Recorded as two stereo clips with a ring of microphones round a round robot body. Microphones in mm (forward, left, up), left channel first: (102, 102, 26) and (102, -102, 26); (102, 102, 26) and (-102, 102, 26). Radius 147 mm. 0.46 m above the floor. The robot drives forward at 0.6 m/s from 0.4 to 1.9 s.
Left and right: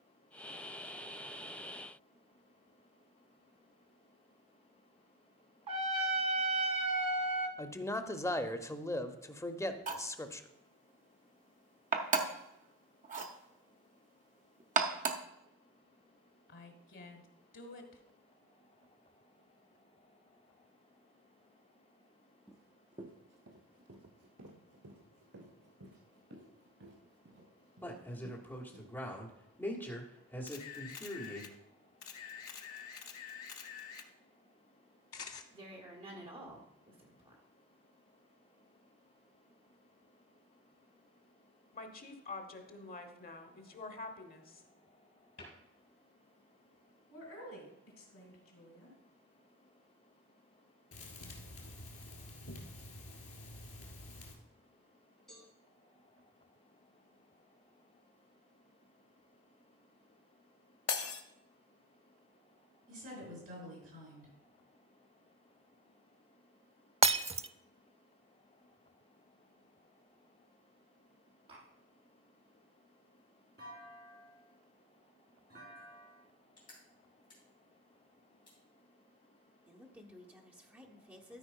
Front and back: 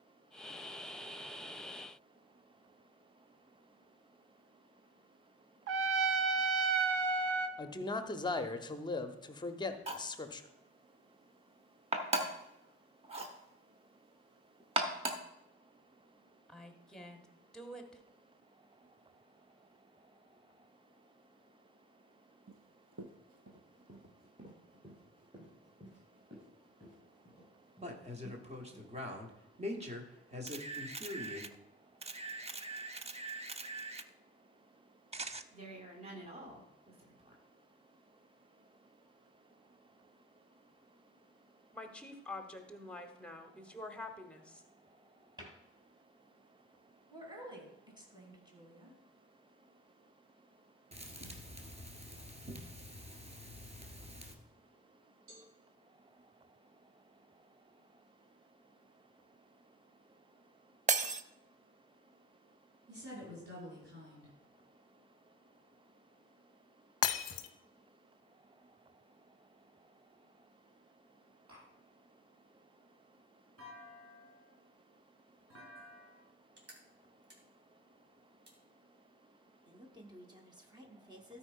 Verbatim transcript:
I do not desire to live to forget this scripture. I can't do it. But as it approached the ground, nature, as if infuriated. There are none at all, was the reply. My chief object in life now is your happiness. We're early, exclaimed Julia. He said it was doubly kind. They looked into each other's frightened faces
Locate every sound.
5.7 s a trumpet: 155° right, 0.5 m
7.6 s a man speaking: 35° left, 0.7 m
9.9 s cutlery clinking: 130° right, 0.7 m
16.5 s a woman speaking: 85° left, 1.6 m
22.5 s running footsteps: straight behind, 1.0 m; by 28.8 s 90° right, 5 m
27.8 s a man speaking: 165° left, 1.5 m
30.5 s a camera shutter: 120° left, 0.6 m
35.5 s a woman speaking: 140° right, 1.6 m
41.7 s a woman speaking: 85° left, 1.3 m
45.4 s a cupboard door: 110° left, 3.5 m
47.1 s a woman speaking: 110° left, 3.5 m
50.9 s a thud: 120° left, 1.8 m
55.3 s a cowbell: straight behind, 3.5 m
60.9 s breaking glass: 120° left, 0.6 m
62.9 s a woman speaking: 125° right, 6 m
67.0 s breaking glass: 25° right, 0.6 m
71.5 s tapping: 140° right, 4.5 m
73.6 s a clunk: 145° right, 2.5 m
76.6 s crushing: 150° left, 3 m
79.7 s a woman speaking: 155° right, 1.1 m